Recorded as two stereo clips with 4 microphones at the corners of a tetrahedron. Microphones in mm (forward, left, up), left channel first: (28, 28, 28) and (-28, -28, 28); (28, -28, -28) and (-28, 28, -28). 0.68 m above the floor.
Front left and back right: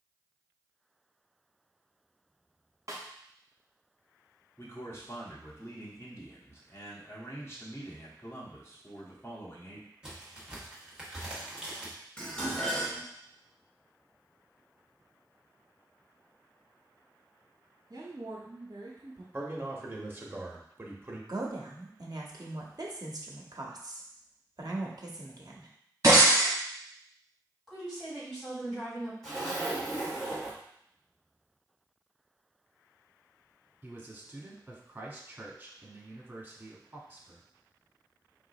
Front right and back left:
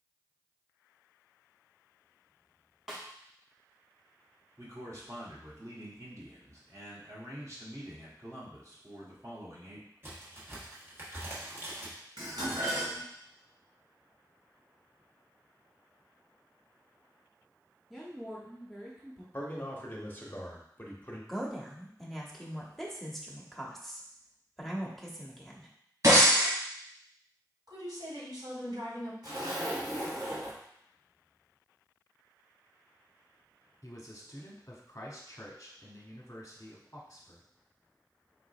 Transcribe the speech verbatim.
We corresponded with leading Indians and arranged a meeting at Columbus for the following eight. Young Wharton, very composed. Hartman offered him a cigar, but he put it. Go down and ask him what this instrument costs, but I won't kiss him again. Could you say that you saw them driving up? He was a student of Christ Church in the University of Oxford.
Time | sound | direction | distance
2.9 | a snare drum | 140° right | 0.9 m
4.6 | a man speaking | 95° left | 1.4 m
10.0 | a crack | 160° left | 1.3 m
12.2 | dishes clattering | 125° left | 2 m
17.9 | a woman speaking | 140° right | 0.9 m
19.3 | a man speaking | 95° right | 0.9 m
21.3 | a woman speaking | 130° right | 0.9 m
26.0 | breaking glass | 175° left | 2.5 m
27.7 | a woman speaking | 135° left | 2.5 m
29.2 | a zipper | 130° left | 2.5 m
33.8 | a man speaking | 85° right | 1.1 m